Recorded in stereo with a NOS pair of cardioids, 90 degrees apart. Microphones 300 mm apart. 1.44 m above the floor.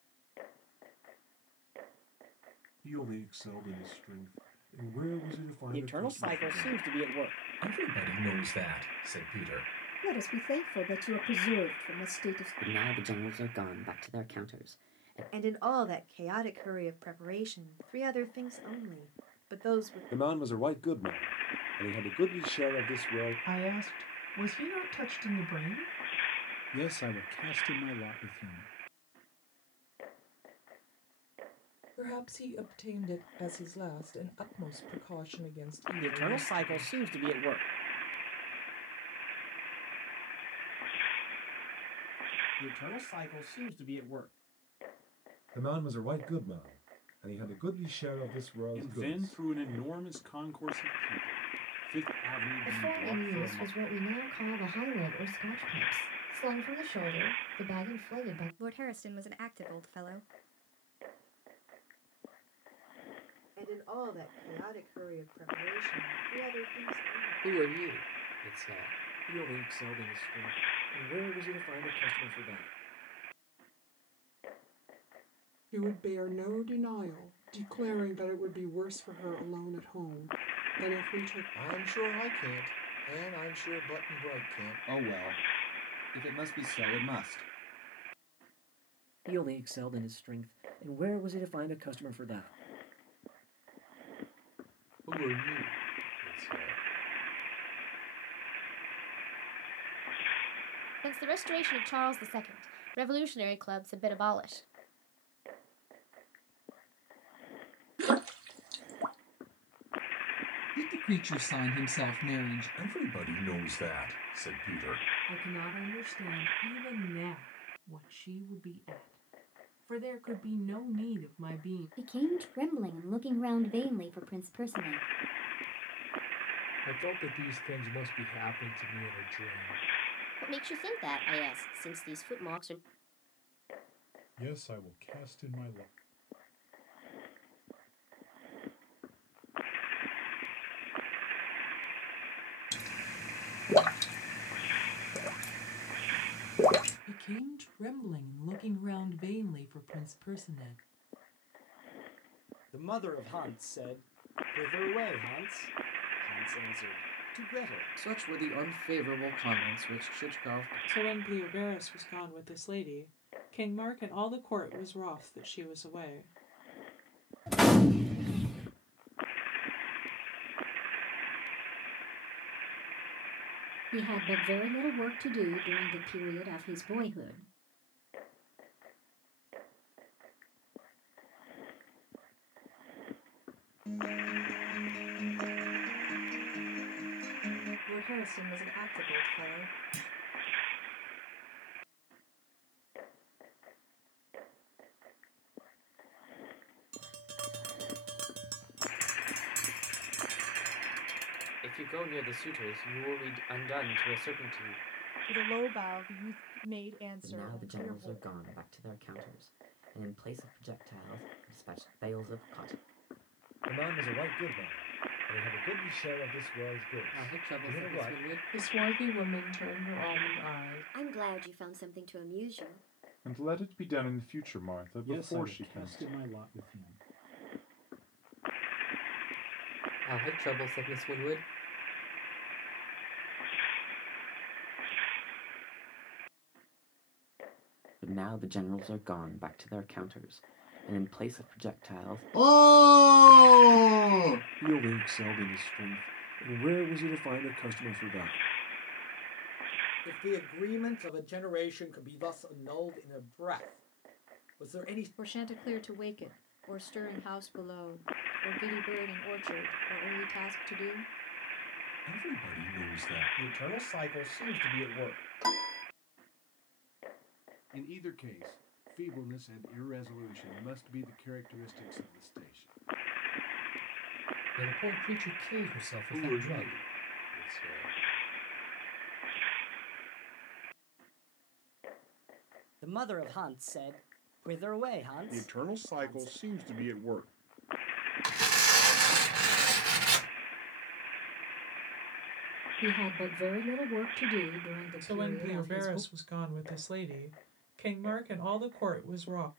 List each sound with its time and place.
2.8 s a man speaking: 40° right, 1.1 m
5.7 s a man speaking: 25° right, 0.5 m
7.6 s a man speaking: 45° right, 1.0 m
10.0 s a woman speaking: 40° left, 0.6 m
12.6 s a man speaking: 35° right, 0.7 m
15.3 s a woman speaking: 60° right, 0.7 m
20.1 s a man speaking: 20° left, 0.6 m
23.4 s a woman speaking: 45° right, 1.2 m
26.7 s a man speaking: 35° left, 0.5 m
32.0 s a woman speaking: 35° left, 1.0 m
36.0 s a man speaking: 55° right, 0.5 m
42.6 s a man speaking: 50° left, 1.0 m
45.5 s a man speaking: 50° right, 1.2 m
48.8 s a man speaking: straight ahead, 0.6 m
52.6 s a woman speaking: 45° right, 1.1 m
58.6 s a woman speaking: 40° right, 0.5 m
63.6 s a woman speaking: 35° right, 0.9 m
67.4 s a man speaking: 35° right, 0.8 m
69.3 s a man speaking: 15° right, 0.8 m
75.7 s a woman speaking: 35° right, 0.9 m
81.5 s a man speaking: 20° left, 0.9 m
84.9 s a man speaking: 15° right, 0.9 m
89.3 s a man speaking: 30° right, 0.6 m
95.1 s a man speaking: 10° right, 0.8 m
101.0 s a woman speaking: 60° right, 0.5 m
108.0 s a splash: 50° right, 0.7 m
110.8 s a woman speaking: 40° left, 1.2 m
112.8 s a man speaking: 10° left, 0.8 m
115.3 s a woman speaking: 50° right, 1.2 m
122.0 s a woman speaking: 5° right, 0.7 m
126.8 s a man speaking: 35° left, 0.8 m
130.4 s a woman speaking: straight ahead, 0.5 m
134.4 s a man speaking: 30° left, 1.0 m
142.7 s a pop: 10° left, 0.5 m
147.1 s a woman speaking: 50° left, 1.1 m
152.7 s a man speaking: 65° left, 0.6 m
158.0 s a man speaking: 55° right, 0.7 m
160.9 s a woman speaking: 20° left, 0.7 m
167.5 s a gunshot: straight ahead, 0.5 m
173.9 s a woman speaking: 45° right, 0.8 m
183.8 s a guitar: 5° left, 0.6 m
187.9 s a woman speaking: 65° right, 0.8 m
189.9 s a clunk: 50° right, 1.1 m
196.9 s tapping: 50° right, 0.6 m
201.6 s a man speaking: straight ahead, 0.7 m
205.3 s a woman speaking: 20° right, 0.5 m
207.2 s a man speaking: 50° right, 1.0 m
213.7 s a man speaking: 25° left, 0.9 m
217.1 s a man speaking: 50° right, 0.7 m
218.5 s a woman speaking: 65° left, 0.9 m
220.9 s a woman speaking: 45° right, 0.7 m
223.2 s a man speaking: 15° left, 0.6 m
225.1 s a man speaking: 35° right, 0.7 m
230.1 s a man speaking: 10° left, 0.7 m
238.0 s a man speaking: 5° right, 0.6 m
242.3 s a shout: 40° left, 1.3 m
244.6 s a man speaking: 15° right, 0.6 m
250.1 s a man speaking: 60° left, 0.7 m
255.2 s a woman speaking: 50° left, 0.7 m
262.1 s a man speaking: 50° left, 1.0 m
263.4 s a man speaking: 30° left, 1.0 m
265.4 s a piano: 10° right, 0.9 m
267.7 s a man speaking: 60° left, 1.0 m
274.6 s a man speaking: 35° right, 1.1 m
276.1 s a man speaking: straight ahead, 0.7 m
282.8 s a man speaking: 60° right, 0.5 m
285.3 s a man speaking: 40° right, 0.5 m
288.2 s tearing paper: 50° right, 1.1 m
292.8 s a woman speaking: 10° right, 0.8 m
295.0 s a woman speaking: 40° right, 1.0 m